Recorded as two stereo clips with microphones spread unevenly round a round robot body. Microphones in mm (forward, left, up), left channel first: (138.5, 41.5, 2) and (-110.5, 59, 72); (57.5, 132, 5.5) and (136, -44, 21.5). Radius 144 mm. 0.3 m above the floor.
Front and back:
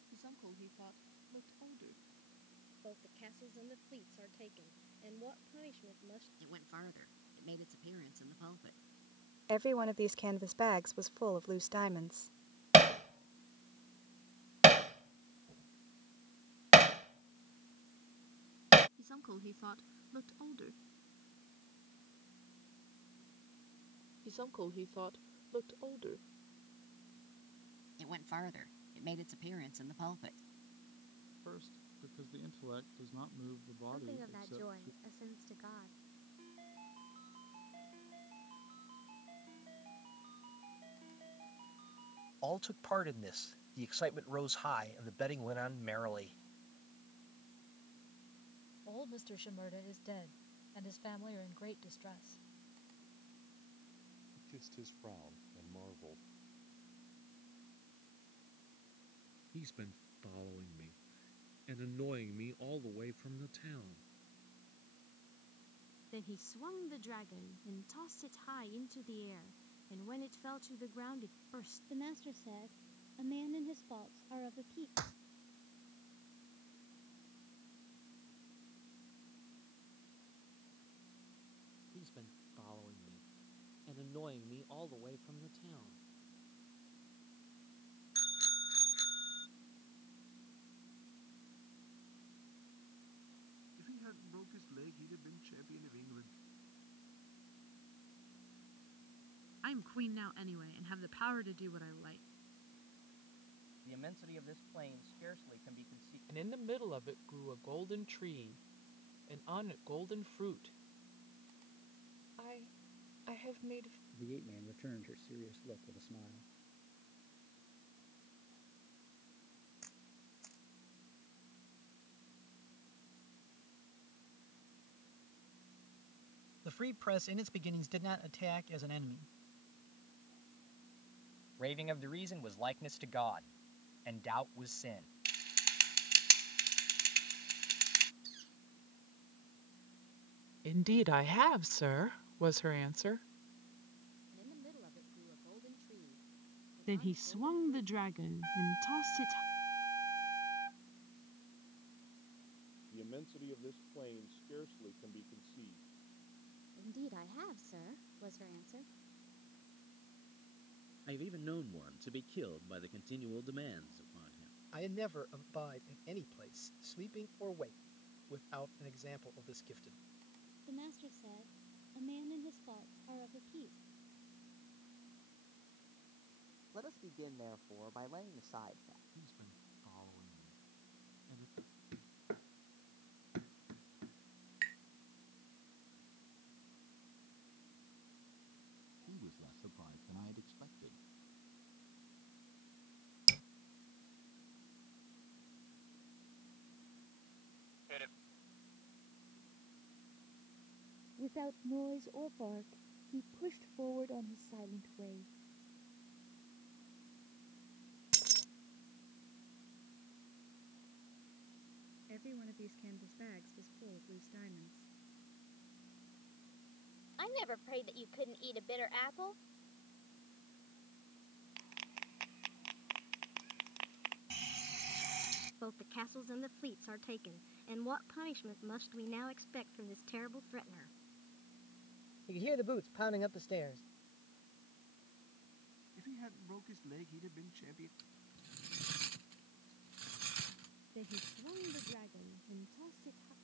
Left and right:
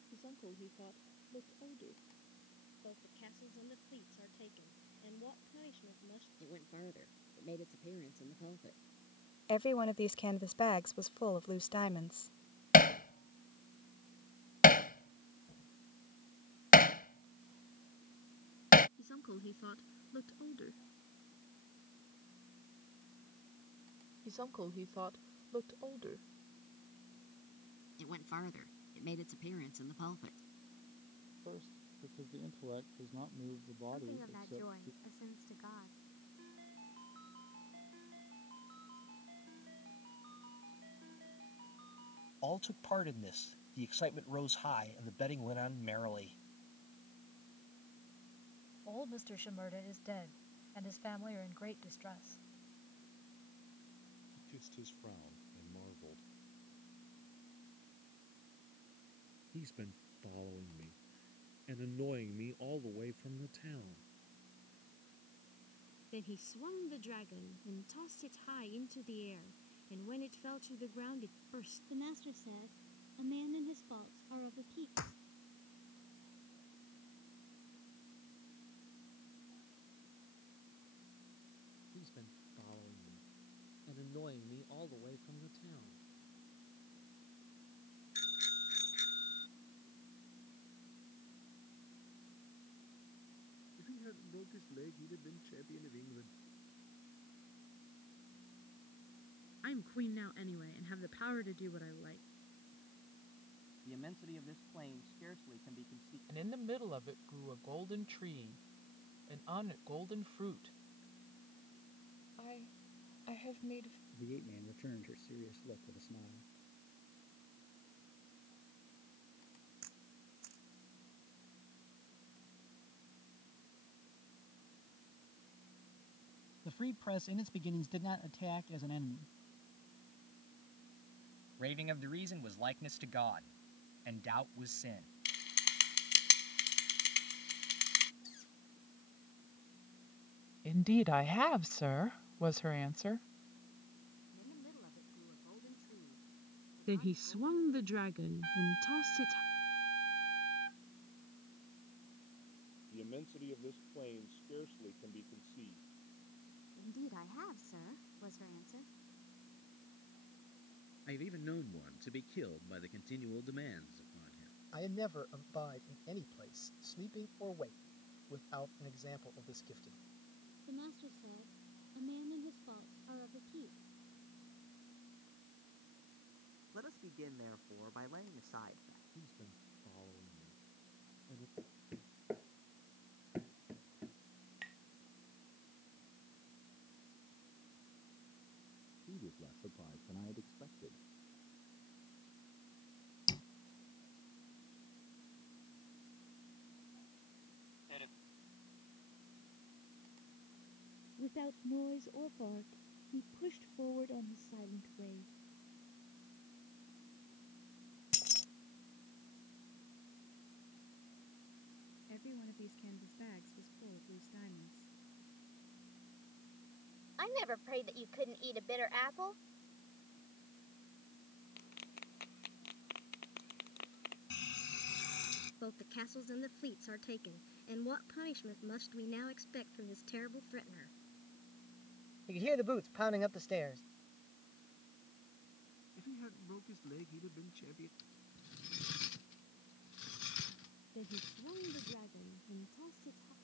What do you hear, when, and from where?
0.1 s a woman speaking: 175° right; by 2.0 s straight behind
2.8 s a woman speaking: 115° left
6.4 s a woman speaking: straight behind
9.5 s a woman speaking: 95° left
12.7 s hammering: 110° left
19.0 s a woman speaking: 140° left
24.2 s a woman speaking: 115° right
28.0 s a woman speaking: 125° left
31.4 s a man speaking: 135° right
33.9 s a woman speaking: 135° left
36.4 s a ringtone: 120° right
42.4 s a man speaking: 75° left
48.9 s a woman speaking: 40° left
54.4 s a man speaking: 100° left
59.5 s a man speaking: 125° right
66.1 s a woman speaking: 70° left
71.9 s a woman speaking: 110° right
75.0 s a clap: 145° left
81.9 s a man speaking: 85° left
88.2 s a bicycle bell: 65° left
93.8 s a man speaking: 170° left
99.6 s a woman speaking: 160° left
103.8 s a man speaking: 160° right
106.3 s a woman speaking: 110° right
112.4 s a woman speaking: 110° left
114.1 s a man speaking: 85° left
119.8 s a camera shutter: 95° right
126.7 s a man speaking: 175° left
131.6 s a man speaking: 85° right
135.2 s typing on a keyboard: 120° left
138.2 s a bird: 145° left
140.7 s a woman speaking: 170° right
144.3 s a woman speaking: 130° left
146.9 s a woman speaking: 115° right
148.4 s a trumpet: 105° right
152.9 s a man speaking: 65° left
156.8 s a woman speaking: 130° left
161.1 s a man speaking: 105° left
164.7 s a man speaking: 65° left
170.7 s a woman speaking: 120° right
176.7 s a man speaking: 110° right
179.2 s a man speaking: 175° right
181.6 s knocking: 150° right
184.6 s tapping: 155° right
189.1 s a man speaking: 170° right
193.3 s dripping: 175° right
197.9 s a man speaking: 175° left
201.2 s a woman speaking: 100° left
208.1 s keys jangling: 130° left
212.1 s a woman speaking: 130° left
217.2 s a woman speaking: straight ahead
221.6 s a clap: 170° left
224.3 s a running tap: 130° left
225.6 s a woman speaking: 90° left
232.3 s a man speaking: 25° left
236.0 s a man speaking: 130° left
238.0 s cutlery clinking: 150° left
240.9 s a woman speaking: 150° left